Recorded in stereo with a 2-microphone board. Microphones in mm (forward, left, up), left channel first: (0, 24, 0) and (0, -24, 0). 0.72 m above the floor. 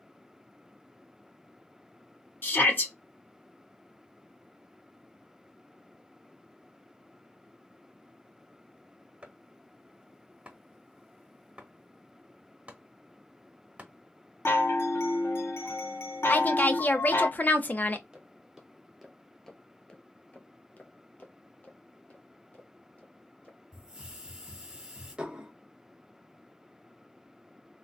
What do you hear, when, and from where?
2.4 s a shout: 40° left (ahead or behind), 1.6 m
9.2 s chopping: 25° right (ahead or behind), 0.9 m
14.4 s a chime: 60° left (ahead or behind), 0.7 m
16.3 s a woman speaking: 35° left (ahead or behind), 0.6 m
18.1 s footsteps: 10° right (ahead or behind), 1.1 m; by 23.6 s 35° left (ahead or behind), 2 m
23.7 s a hiss: 15° right (ahead or behind), 0.9 m
25.2 s dishes clattering: 20° right (ahead or behind), 0.8 m